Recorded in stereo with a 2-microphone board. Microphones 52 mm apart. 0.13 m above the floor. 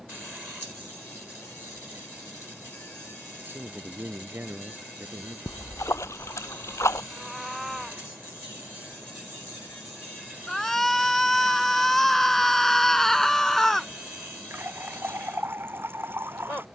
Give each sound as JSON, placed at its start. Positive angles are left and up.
{"t": 3.4, "sound": "a man speaking", "side_deg": -40}
{"t": 5.5, "sound": "a splash", "side_deg": 75}
{"t": 7.1, "sound": "a cat meowing", "side_deg": -5}
{"t": 10.5, "sound": "a shout", "side_deg": 5}
{"t": 14.5, "sound": "a running tap", "side_deg": -45}